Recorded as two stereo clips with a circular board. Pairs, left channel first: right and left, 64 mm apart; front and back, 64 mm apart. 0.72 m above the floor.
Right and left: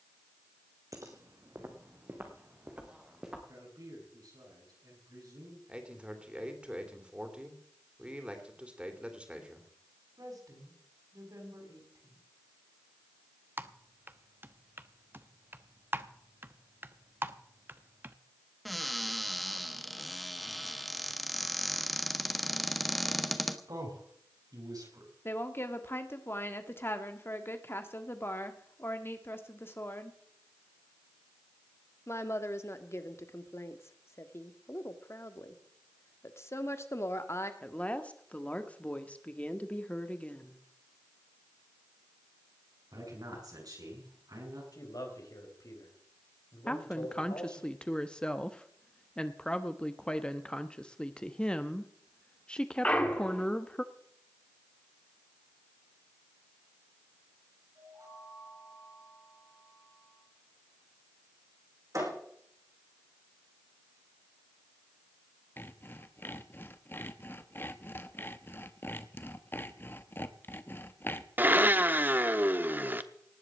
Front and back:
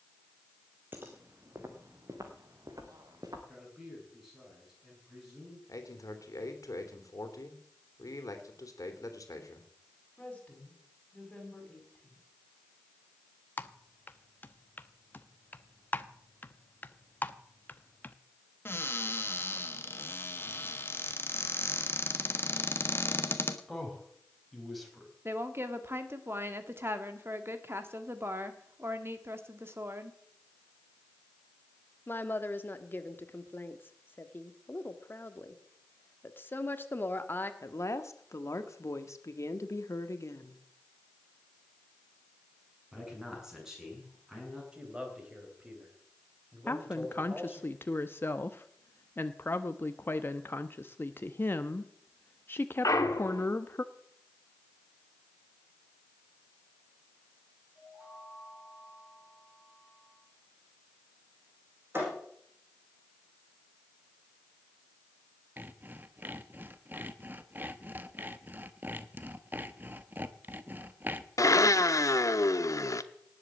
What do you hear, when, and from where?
0.9 s footsteps: 125° left, 2.5 m; by 3.4 s 165° left, 3 m
3.5 s a man speaking: 95° left, 8 m
5.7 s a man speaking: 20° left, 3 m
10.2 s a woman speaking: 70° left, 6.5 m
13.6 s typing on a keyboard: 50° left, 0.8 m
18.6 s a cupboard door: straight ahead, 1.2 m
23.7 s a man speaking: 90° left, 4.5 m
25.2 s a woman speaking: 135° right, 1.7 m
32.1 s a woman speaking: 50° right, 1.5 m
37.6 s a woman speaking: 25° right, 1.5 m
42.9 s a man speaking: 95° left, 7.5 m
44.7 s a man speaking: 105° right, 4 m
46.7 s a woman speaking: 25° right, 0.8 m
52.8 s a clunk: 25° right, 2.0 m
57.8 s a chime: 110° left, 9 m
61.9 s a thud: 125° left, 7 m
65.6 s sawing: 130° right, 0.9 m
71.4 s a blender: 30° left, 0.7 m